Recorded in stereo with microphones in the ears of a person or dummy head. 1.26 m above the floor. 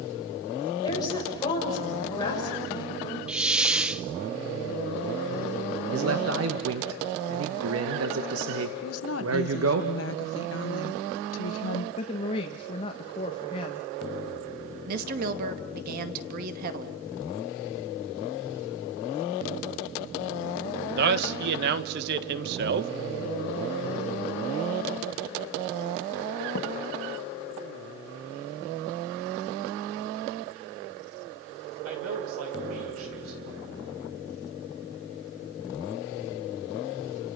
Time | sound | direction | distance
0.8 | a woman speaking | 30° left (ahead or behind) | 6 m
3.3 | a hiss | 10° right (ahead or behind) | 0.6 m
5.9 | a man speaking | 70° right (ahead or behind) | 1.5 m
8.8 | a woman speaking | 70° left (ahead or behind) | 1.3 m
12.0 | a woman speaking | 35° left (ahead or behind) | 1.6 m
14.9 | a woman speaking | 50° right (ahead or behind) | 2.0 m
21.0 | a man speaking | 55° right (ahead or behind) | 1.2 m
26.6 | a thud | 60° left (ahead or behind) | 4.5 m
31.9 | a man speaking | 80° right | 5 m